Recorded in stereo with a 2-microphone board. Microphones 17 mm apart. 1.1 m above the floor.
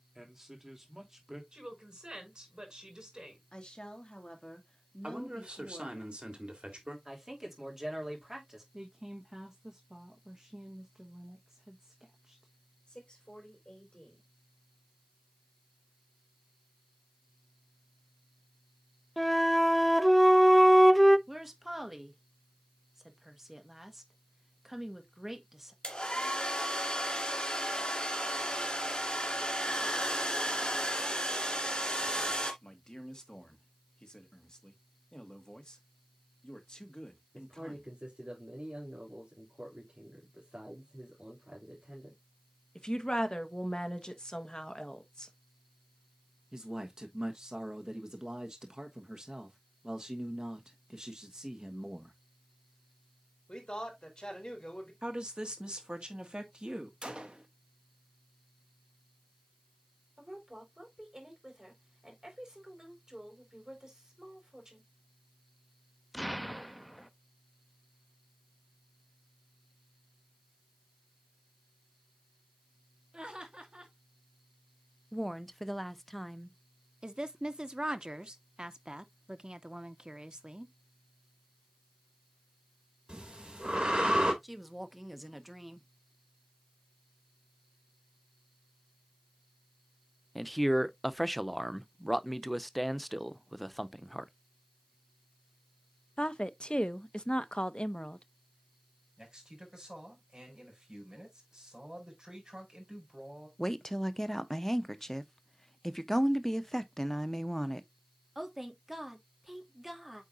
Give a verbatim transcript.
Hence it is much better. She will consent, but she disdains. I shall, however, know I wonder if Sir Simon sent him to Fetchburg. I think it's more generally practiced. They came past the spot where she and Mister Lennox had sketched. six forty A D Where's Polly? Said Percy at last, coming with great deception. My dear Miss Thorne, he said earnestly, in a low voice, you are too good. His party consisted of many young nobles and court retainers, besides his own private attendant. If you'd rather, we'll manage it somehow else. His wife took much sorrow that he was obliged to part from herself, while she knew not if she should see him more. We thought that Chattanooga would be... How does this misfortune affect you? A rope walk won't be in it with her, and every single little jewel will be worth a small fortune. Warned for the last time. Is this Missus Rogers? Asked Beth, looking at the woman curiously. She was walking as in a dream. And here a fresh alarm brought me to a standstill with a thumping heart. Prophet, too, is not called Emerald. Next he took a saw, and in a few minutes sawed the tree trunk into broad... Wait till I get out my handkerchief. If you're going to be affecting, I may want it. Oh, thank God, thank God.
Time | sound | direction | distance
0.1 | a man speaking | 25° right (ahead or behind) | 3 m
1.5 | a woman speaking | 50° right (ahead or behind) | 5.5 m
3.5 | a woman speaking | 60° left (ahead or behind) | 1.8 m
5.0 | a man speaking | 85° right | 2.5 m
7.0 | a man speaking | 20° right (ahead or behind) | 3 m
8.7 | a woman speaking | 35° right (ahead or behind) | 1.1 m
12.9 | a woman speaking | 75° left (ahead or behind) | 3.5 m
19.2 | a flute | 10° left (ahead or behind) | 0.6 m
21.3 | a woman speaking | 20° right (ahead or behind) | 1.6 m
25.8 | a hair dryer | 60° left (ahead or behind) | 2.5 m
32.6 | a man speaking | 45° left (ahead or behind) | 1.6 m
37.3 | a man speaking | 75° right (ahead or behind) | 3.5 m
42.8 | a woman speaking | 45° left (ahead or behind) | 1.2 m
46.5 | a man speaking | 40° right (ahead or behind) | 1.2 m
53.5 | a man speaking | 55° left (ahead or behind) | 3.5 m
55.0 | a woman speaking | 60° right (ahead or behind) | 1.8 m
57.0 | a gunshot | 65° right (ahead or behind) | 0.9 m
60.2 | a woman speaking | 35° right (ahead or behind) | 4 m
66.1 | an explosion | centre (ahead or behind) | 0.6 m
73.1 | laughter | 60° right (ahead or behind) | 2.5 m
75.1 | a woman speaking | 10° left (ahead or behind) | 0.6 m
77.0 | a woman speaking | 50° right (ahead or behind) | 0.7 m
83.1 | breathing | 70° right (ahead or behind) | 2.5 m
84.4 | a woman speaking | 5° right (ahead or behind) | 1.1 m
90.3 | a man speaking | 5° left (ahead or behind) | 0.5 m
96.2 | a woman speaking | 65° left (ahead or behind) | 0.6 m
99.2 | a man speaking | 45° right (ahead or behind) | 5 m
103.6 | a woman speaking | 20° left (ahead or behind) | 0.6 m
108.3 | a woman speaking | 15° right (ahead or behind) | 2.5 m